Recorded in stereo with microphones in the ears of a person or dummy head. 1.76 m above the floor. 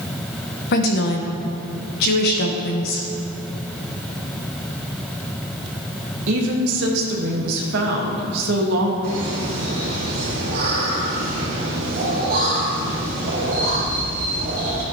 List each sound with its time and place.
0.7 s a woman speaking: 55° left (ahead or behind), 1.2 m
6.3 s a woman speaking: 70° right (ahead or behind), 1.6 m
9.0 s laughter: 45° right (ahead or behind), 2 m